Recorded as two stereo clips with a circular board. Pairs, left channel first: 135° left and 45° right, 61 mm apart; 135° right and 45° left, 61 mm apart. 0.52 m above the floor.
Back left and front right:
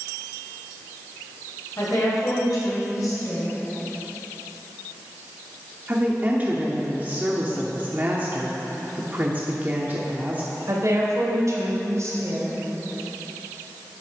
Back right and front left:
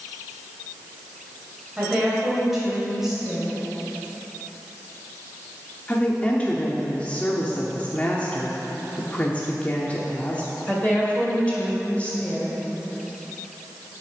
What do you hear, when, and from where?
1.8 s a woman speaking: 130° left, 2.5 m
5.9 s a woman speaking: 85° right, 0.8 m
10.7 s a woman speaking: 70° right, 2.0 m